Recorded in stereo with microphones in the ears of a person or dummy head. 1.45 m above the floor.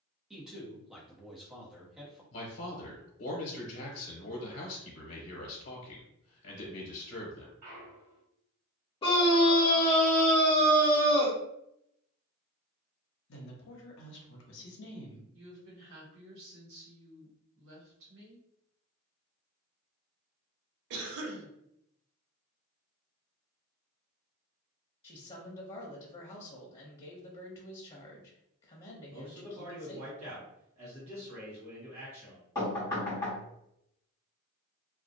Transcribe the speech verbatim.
He, too, like the boy's father, had fo- My father, or Mister Jackson, or the housekeeper may hear us talking, and it may disturb them. Then the porter asked what was his name. You have been happier since you left me? She summoned a varlet of her household and gave the bird to his charge, commanding him Most of to the keep party it was safe. wiped out as the disrays went into action.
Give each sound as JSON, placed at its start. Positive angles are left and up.
{"t": 0.3, "sound": "a man speaking", "side_deg": -5, "distance_m": 0.7}
{"t": 2.3, "sound": "a man speaking", "side_deg": 70, "distance_m": 0.8}
{"t": 7.6, "sound": "a clunk", "side_deg": -55, "distance_m": 1.2}
{"t": 9.0, "sound": "a scream", "side_deg": 25, "distance_m": 1.0}
{"t": 13.3, "sound": "a woman speaking", "side_deg": 65, "distance_m": 0.8}
{"t": 15.3, "sound": "a woman speaking", "side_deg": -70, "distance_m": 1.2}
{"t": 20.9, "sound": "a cough", "side_deg": -65, "distance_m": 0.8}
{"t": 25.0, "sound": "a man speaking", "side_deg": 30, "distance_m": 0.5}
{"t": 29.1, "sound": "a man speaking", "side_deg": -40, "distance_m": 1.4}
{"t": 32.5, "sound": "knocking", "side_deg": 20, "distance_m": 1.0}